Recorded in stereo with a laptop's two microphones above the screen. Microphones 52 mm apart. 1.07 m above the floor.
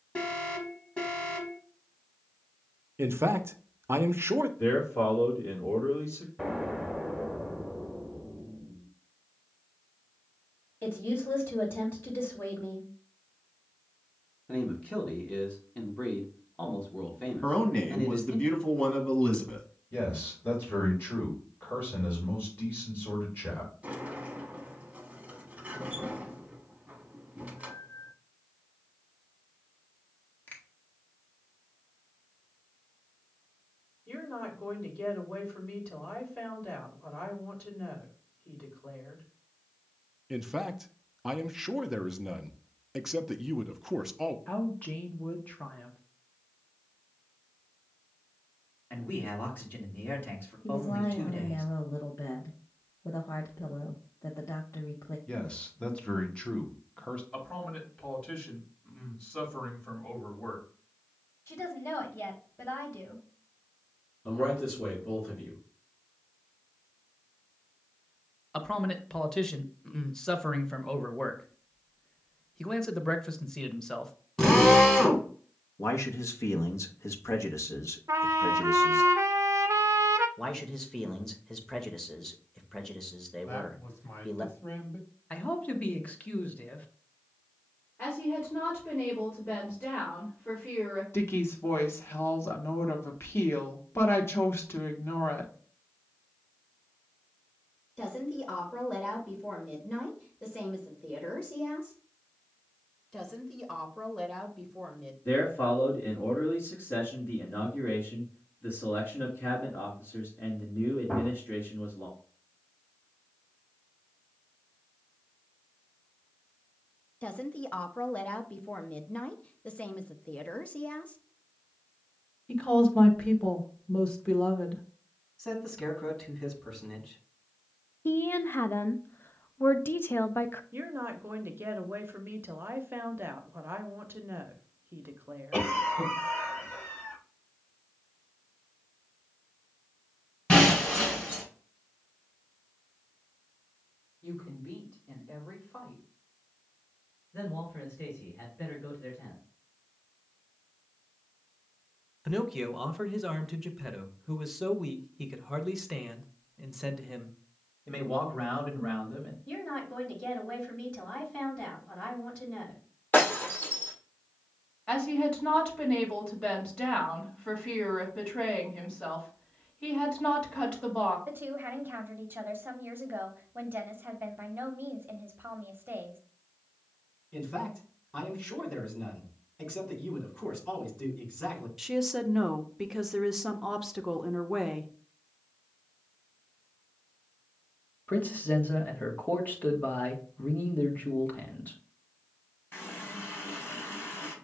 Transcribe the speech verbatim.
In fact, I am short. There followed in orderly succession. Her own name was the beautiful one of Elizabeth. In fact, I am sure there is none, except that you would, of course, always. A prominent politician suffering from overwork. She doesn't know it yet, but I do. I'm right this way, both of you. A prominent politician suffering from overwork. He glanced at the breakfast and seated himself. Why should his feelings, his prejudices, if prejudices... Why should his feelings, his prejudices, if prejudices they that were... was my be le- I hope to be excused if... As he had not been able to bend down, for fear... Dickie's voice held a note of appeal, but I chose to ignore it. Doesn't the opera let out before midnight, the same as the theaters, he asked? Doesn't the opera let out before midnight? There followed in orderly succession the inauguration, the selection of cabinet officers, and the new administration was launched. Doesn't the opera let out before midnight, the same as the theaters, he asked? He calls my people most beloved, said the Scarecrow to his personage. He and Helen were detailed by... You're not going to get away from me till I found out what I want to know, he declared. You can beat in every fight. Then Walter and Stacy had better go to their tent. Pinocchio offered his arm to Geppetto, who was so weak he could hardly stand, and said to him, "You may walk round and round them, and..." You're not going to get away from me till I found out what I want to know. As he had not been able to bend down, for fear of betraying himself, he had not cut the bond. The two had encountered each other some years ago, when Dennis had been by no means in his palmiest days. In fact, I am sure there is none, except that you would, of course, always do exactly... She has said no, because there is some obstacle in her way. Princess Zenza and her court stood by, wringing their jeweled hands.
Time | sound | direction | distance
0.1 | an alarm | 25° left (ahead or behind) | 1.4 m
3.0 | a man speaking | 55° right (ahead or behind) | 0.5 m
4.6 | a man speaking | 60° left (ahead or behind) | 1.9 m
6.4 | an explosion | centre (ahead or behind) | 1.0 m
10.8 | a woman speaking | 45° left (ahead or behind) | 2.5 m
14.5 | a man speaking | 20° left (ahead or behind) | 1.2 m
17.4 | a man speaking | 25° left (ahead or behind) | 1.1 m
19.9 | a man speaking | 40° left (ahead or behind) | 3.5 m
23.8 | a sliding door | 25° right (ahead or behind) | 1.1 m
30.5 | a finger snap | 35° left (ahead or behind) | 1.5 m
34.1 | a woman speaking | 30° left (ahead or behind) | 3.5 m
40.3 | a man speaking | 5° right (ahead or behind) | 0.5 m
44.5 | a woman speaking | 30° left (ahead or behind) | 1.1 m
48.9 | a man speaking | 35° left (ahead or behind) | 2 m
50.6 | a woman speaking | 70° left (ahead or behind) | 0.7 m
55.3 | a man speaking | 20° left (ahead or behind) | 0.8 m
57.3 | a man speaking | 20° left (ahead or behind) | 3 m
61.5 | a woman speaking | 60° left (ahead or behind) | 1.4 m
64.2 | a man speaking | 15° left (ahead or behind) | 3.5 m
68.5 | a man speaking | 15° left (ahead or behind) | 0.6 m
74.4 | a drill | 15° left (ahead or behind) | 2.5 m
75.8 | a man speaking | 70° left (ahead or behind) | 1.0 m
78.1 | a trumpet | 75° right (ahead or behind) | 0.6 m
80.4 | a man speaking | 5° left (ahead or behind) | 1.2 m
83.5 | a man speaking | 55° left (ahead or behind) | 1.3 m
85.3 | a man speaking | 25° left (ahead or behind) | 1.1 m
88.0 | a woman speaking | 40° left (ahead or behind) | 3 m
91.1 | a woman speaking | 50° left (ahead or behind) | 1.0 m
98.0 | a woman speaking | 15° left (ahead or behind) | 1.5 m
103.1 | a woman speaking | 10° left (ahead or behind) | 1.4 m
105.2 | a man speaking | 50° left (ahead or behind) | 1.7 m
111.1 | a gunshot | 25° left (ahead or behind) | 2.5 m
117.2 | a woman speaking | 25° left (ahead or behind) | 0.6 m
122.5 | a woman speaking | 20° left (ahead or behind) | 0.8 m
125.4 | a man speaking | 10° left (ahead or behind) | 2 m
128.1 | a woman speaking | 45° left (ahead or behind) | 0.5 m
130.7 | a woman speaking | 45° right (ahead or behind) | 0.6 m
135.5 | a cough | 25° left (ahead or behind) | 3 m
140.5 | breaking glass | 20° left (ahead or behind) | 3 m
144.2 | a woman speaking | 30° left (ahead or behind) | 3 m
147.3 | a man speaking | 50° left (ahead or behind) | 3 m
152.2 | a man speaking | 5° right (ahead or behind) | 0.5 m
157.9 | a man speaking | 20° left (ahead or behind) | 2 m
159.5 | a woman speaking | 20° left (ahead or behind) | 3 m
163.1 | breaking glass | 35° left (ahead or behind) | 3 m
164.9 | a woman speaking | 20° left (ahead or behind) | 2.5 m
171.3 | a woman speaking | 45° right (ahead or behind) | 0.9 m
177.3 | a man speaking | 20° left (ahead or behind) | 4 m
181.8 | a woman speaking | 10° right (ahead or behind) | 0.7 m
188.1 | a man speaking | 35° left (ahead or behind) | 1.3 m
192.7 | a running tap | 40° left (ahead or behind) | 3.5 m